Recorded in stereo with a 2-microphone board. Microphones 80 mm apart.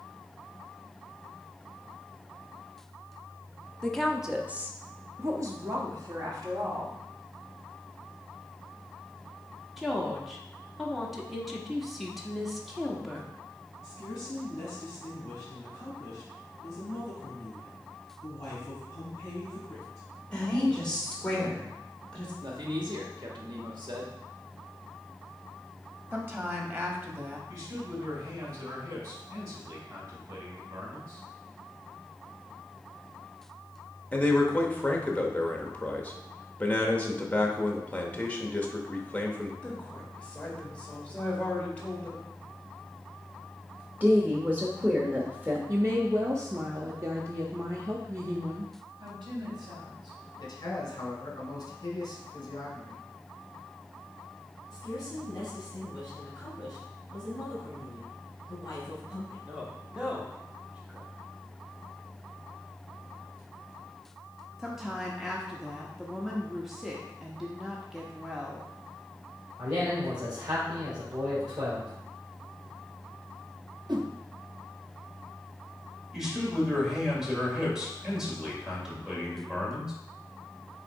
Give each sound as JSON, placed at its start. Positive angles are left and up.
{"t": 3.8, "sound": "a woman speaking", "side_deg": 10, "distance_m": 0.9}
{"t": 9.8, "sound": "a woman speaking", "side_deg": 0, "distance_m": 1.4}
{"t": 13.8, "sound": "a woman speaking", "side_deg": 40, "distance_m": 4.0}
{"t": 20.3, "sound": "a woman speaking", "side_deg": 15, "distance_m": 3.0}
{"t": 22.4, "sound": "a man speaking", "side_deg": -65, "distance_m": 1.7}
{"t": 26.1, "sound": "a woman speaking", "side_deg": -25, "distance_m": 1.3}
{"t": 27.5, "sound": "a man speaking", "side_deg": -55, "distance_m": 3.0}
{"t": 34.1, "sound": "a man speaking", "side_deg": 20, "distance_m": 1.0}
{"t": 39.6, "sound": "a woman speaking", "side_deg": 20, "distance_m": 2.5}
{"t": 44.0, "sound": "a woman speaking", "side_deg": -20, "distance_m": 0.9}
{"t": 45.7, "sound": "a woman speaking", "side_deg": -40, "distance_m": 0.8}
{"t": 49.0, "sound": "a woman speaking", "side_deg": -80, "distance_m": 3.5}
{"t": 50.4, "sound": "a man speaking", "side_deg": 60, "distance_m": 3.0}
{"t": 54.7, "sound": "a woman speaking", "side_deg": 50, "distance_m": 4.0}
{"t": 59.5, "sound": "a man speaking", "side_deg": -10, "distance_m": 1.5}
{"t": 64.6, "sound": "a woman speaking", "side_deg": -5, "distance_m": 1.0}
{"t": 69.6, "sound": "a man speaking", "side_deg": -70, "distance_m": 3.0}
{"t": 73.9, "sound": "a whoosh", "side_deg": -60, "distance_m": 0.7}
{"t": 76.1, "sound": "a man speaking", "side_deg": -5, "distance_m": 2.5}